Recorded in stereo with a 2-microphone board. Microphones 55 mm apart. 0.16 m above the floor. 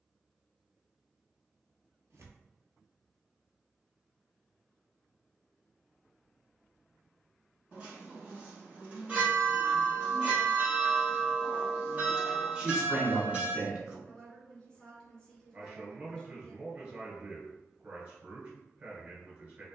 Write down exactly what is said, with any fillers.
She sprang up in bed. However, when he sought to unseat his I shall love it as long as I live, cried Scrooge, patting it with his hand.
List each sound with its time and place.
2.1 s tearing paper: 65° right (ahead or behind), 0.6 m
7.7 s a chime: 25° right (ahead or behind), 1.8 m
12.6 s a man speaking: 25° right (ahead or behind), 1.2 m
14.1 s a woman speaking: 15° left (ahead or behind), 1.2 m
15.5 s a man speaking: 35° right (ahead or behind), 1.4 m